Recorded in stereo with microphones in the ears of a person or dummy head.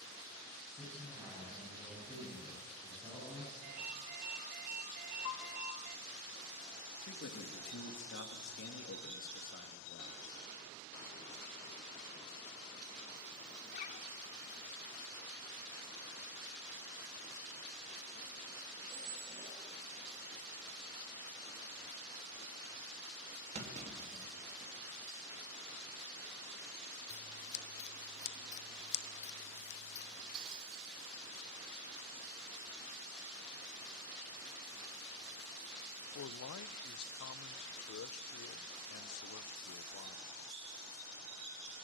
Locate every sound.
0.8 s a man speaking: 15° right (ahead or behind), 8.5 m
3.6 s a ringtone: 55° right (ahead or behind), 1.1 m
5.2 s a piano: 75° left (ahead or behind), 1.1 m
7.1 s a man speaking: 75° left (ahead or behind), 2.5 m
13.7 s a zipper: 25° left (ahead or behind), 0.9 m
18.9 s a squeak: 10° right (ahead or behind), 1.4 m
23.6 s a clunk: 35° right (ahead or behind), 3 m
27.1 s scissors: 35° left (ahead or behind), 1.0 m
30.3 s breaking glass: 25° right (ahead or behind), 5 m
36.1 s a man speaking: 85° left, 0.5 m